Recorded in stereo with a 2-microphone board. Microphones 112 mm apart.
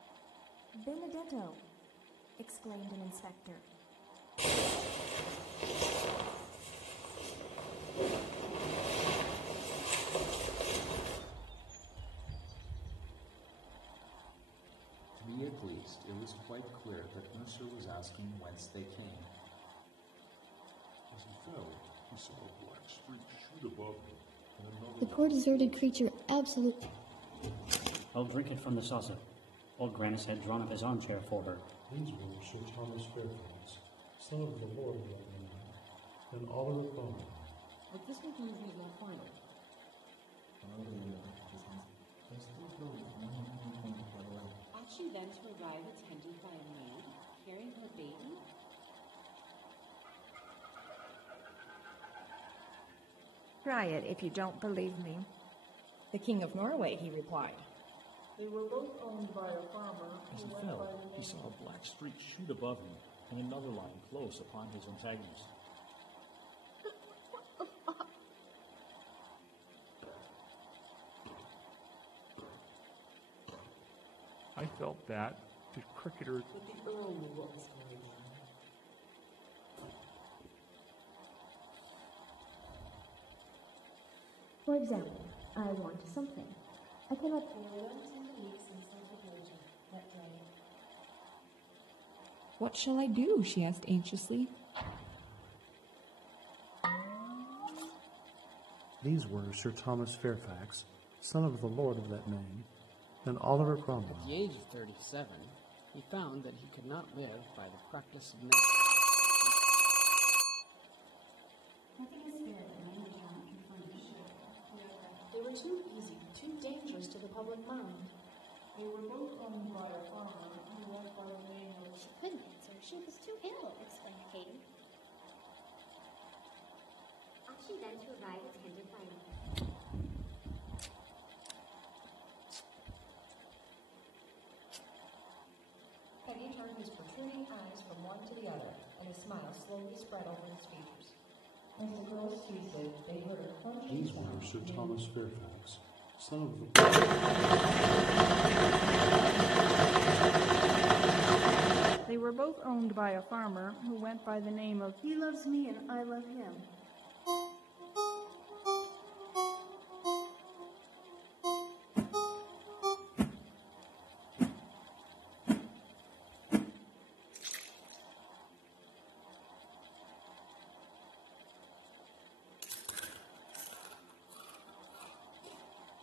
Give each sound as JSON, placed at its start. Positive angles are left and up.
{"t": 0.7, "sound": "a woman speaking", "side_deg": 25, "distance_m": 1.8}
{"t": 4.4, "sound": "a zipper", "side_deg": 80, "distance_m": 4.5}
{"t": 10.2, "sound": "a bird", "side_deg": -40, "distance_m": 4.0}
{"t": 15.2, "sound": "a man speaking", "side_deg": 40, "distance_m": 3.0}
{"t": 21.1, "sound": "a man speaking", "side_deg": -50, "distance_m": 2.5}
{"t": 25.0, "sound": "a woman speaking", "side_deg": -60, "distance_m": 0.8}
{"t": 26.8, "sound": "a cupboard door", "side_deg": 80, "distance_m": 1.3}
{"t": 28.1, "sound": "a man speaking", "side_deg": 60, "distance_m": 1.8}
{"t": 31.9, "sound": "a man speaking", "side_deg": 85, "distance_m": 4.0}
{"t": 37.9, "sound": "a man speaking", "side_deg": -65, "distance_m": 2.0}
{"t": 40.6, "sound": "a man speaking", "side_deg": -35, "distance_m": 6.0}
{"t": 44.7, "sound": "a woman speaking", "side_deg": -60, "distance_m": 3.0}
{"t": 50.0, "sound": "a squeak", "side_deg": -15, "distance_m": 4.5}
{"t": 53.6, "sound": "a woman speaking", "side_deg": -15, "distance_m": 0.8}
{"t": 56.1, "sound": "a woman speaking", "side_deg": -65, "distance_m": 1.3}
{"t": 58.4, "sound": "a woman speaking", "side_deg": -45, "distance_m": 3.5}
{"t": 60.3, "sound": "a man speaking", "side_deg": 50, "distance_m": 1.4}
{"t": 66.8, "sound": "laughter", "side_deg": -35, "distance_m": 1.0}
{"t": 70.0, "sound": "chopping", "side_deg": 70, "distance_m": 9.0}
{"t": 74.6, "sound": "a man speaking", "side_deg": 5, "distance_m": 0.9}
{"t": 76.5, "sound": "a woman speaking", "side_deg": 65, "distance_m": 3.0}
{"t": 79.8, "sound": "breathing", "side_deg": -50, "distance_m": 2.5}
{"t": 84.7, "sound": "a woman speaking", "side_deg": 30, "distance_m": 2.0}
{"t": 87.5, "sound": "a woman speaking", "side_deg": -50, "distance_m": 6.0}
{"t": 92.6, "sound": "a woman speaking", "side_deg": -60, "distance_m": 0.7}
{"t": 94.8, "sound": "an explosion", "side_deg": -50, "distance_m": 2.0}
{"t": 96.8, "sound": "a bell", "side_deg": 45, "distance_m": 1.2}
{"t": 99.0, "sound": "a man speaking", "side_deg": -25, "distance_m": 0.9}
{"t": 104.1, "sound": "a man speaking", "side_deg": 50, "distance_m": 0.9}
{"t": 108.5, "sound": "a phone ringing", "side_deg": 5, "distance_m": 0.6}
{"t": 112.0, "sound": "a woman speaking", "side_deg": -60, "distance_m": 8.0}
{"t": 114.0, "sound": "a woman speaking", "side_deg": 40, "distance_m": 8.5}
{"t": 115.3, "sound": "a woman speaking", "side_deg": 50, "distance_m": 3.0}
{"t": 118.8, "sound": "a woman speaking", "side_deg": -60, "distance_m": 7.0}
{"t": 122.0, "sound": "a woman speaking", "side_deg": 75, "distance_m": 2.5}
{"t": 127.5, "sound": "a woman speaking", "side_deg": 10, "distance_m": 3.0}
{"t": 129.3, "sound": "chewing", "side_deg": -5, "distance_m": 1.1}
{"t": 136.2, "sound": "a woman speaking", "side_deg": 45, "distance_m": 5.0}
{"t": 141.8, "sound": "a woman speaking", "side_deg": 60, "distance_m": 6.0}
{"t": 143.9, "sound": "a man speaking", "side_deg": 60, "distance_m": 3.0}
{"t": 146.8, "sound": "a drill", "side_deg": -10, "distance_m": 1.2}
{"t": 152.1, "sound": "a woman speaking", "side_deg": -15, "distance_m": 0.9}
{"t": 155.0, "sound": "a woman speaking", "side_deg": -25, "distance_m": 3.0}
{"t": 157.3, "sound": "a ringtone", "side_deg": -40, "distance_m": 1.5}
{"t": 162.0, "sound": "a whoosh", "side_deg": 15, "distance_m": 0.5}
{"t": 167.3, "sound": "a splash", "side_deg": -15, "distance_m": 3.0}
{"t": 172.6, "sound": "chewing", "side_deg": 55, "distance_m": 4.5}